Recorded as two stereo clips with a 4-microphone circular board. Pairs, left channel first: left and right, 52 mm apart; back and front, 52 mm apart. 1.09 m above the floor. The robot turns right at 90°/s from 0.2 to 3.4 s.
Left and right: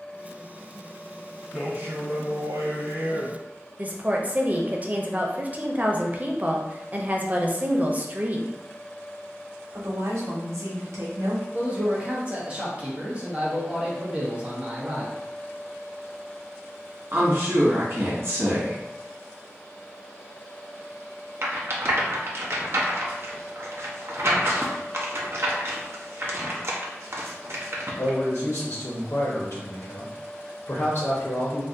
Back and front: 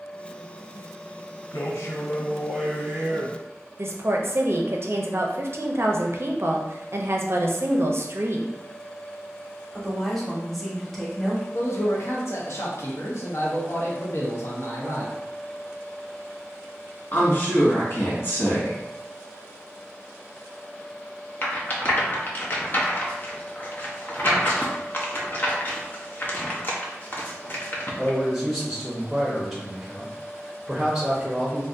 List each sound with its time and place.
1.5 s a man speaking: straight behind, 0.5 m; by 3.4 s 15° right, 0.5 m
3.8 s a woman speaking: 35° right, 0.5 m
9.7 s a woman speaking: 95° right, 1.1 m
11.5 s a man speaking: 155° right, 1.0 m
17.1 s a woman speaking: 140° right, 1.8 m
21.4 s a rattle: 130° right, 0.6 m
28.0 s a man speaking: 80° left, 0.7 m